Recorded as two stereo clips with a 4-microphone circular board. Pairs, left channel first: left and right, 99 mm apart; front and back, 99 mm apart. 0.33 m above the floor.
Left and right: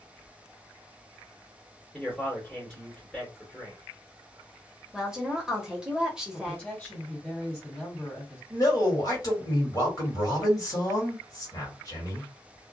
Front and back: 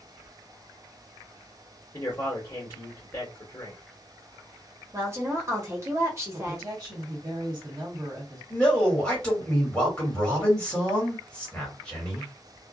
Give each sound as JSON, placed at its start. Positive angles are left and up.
{"t": 1.9, "sound": "a man speaking", "azimuth_deg": 15, "distance_m": 1.4}
{"t": 4.9, "sound": "a woman speaking", "azimuth_deg": -165, "distance_m": 1.2}
{"t": 6.3, "sound": "a woman speaking", "azimuth_deg": 150, "distance_m": 1.9}
{"t": 8.5, "sound": "a man speaking", "azimuth_deg": 70, "distance_m": 1.7}